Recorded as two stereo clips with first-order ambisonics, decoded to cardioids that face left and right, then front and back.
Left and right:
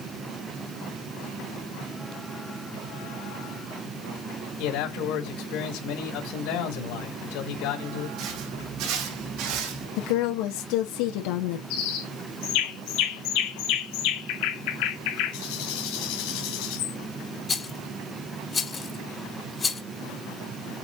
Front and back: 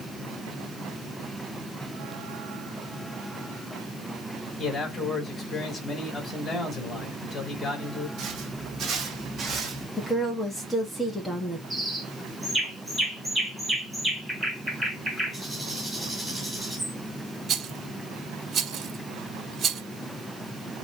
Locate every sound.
4.6 s a man speaking: 70° left, 4 m
8.2 s footsteps: 130° right, 3.5 m; by 9.9 s 105° right, 4 m
10.0 s a woman speaking: 85° left, 1.8 m
11.7 s a bird: 95° left, 4 m
17.5 s a rattle: 145° left, 0.9 m